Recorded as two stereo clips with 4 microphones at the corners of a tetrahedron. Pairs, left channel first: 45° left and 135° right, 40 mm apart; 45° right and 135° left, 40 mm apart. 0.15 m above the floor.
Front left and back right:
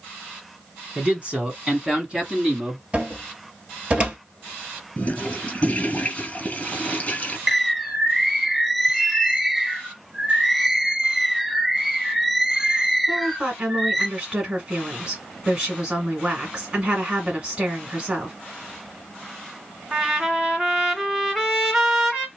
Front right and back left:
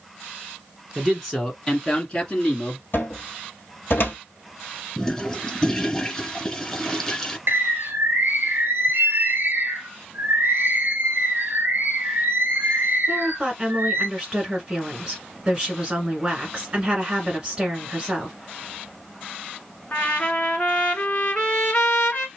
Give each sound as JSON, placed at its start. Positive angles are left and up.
{"t": 0.9, "sound": "a man speaking", "azimuth_deg": -145, "distance_m": 1.5}
{"t": 2.9, "sound": "a cupboard door", "azimuth_deg": -75, "distance_m": 1.4}
{"t": 5.0, "sound": "a toilet flushing", "azimuth_deg": 25, "distance_m": 2.0}
{"t": 7.5, "sound": "a bird", "azimuth_deg": 145, "distance_m": 0.8}
{"t": 13.1, "sound": "a woman speaking", "azimuth_deg": 180, "distance_m": 1.9}
{"t": 19.9, "sound": "a trumpet", "azimuth_deg": -70, "distance_m": 1.9}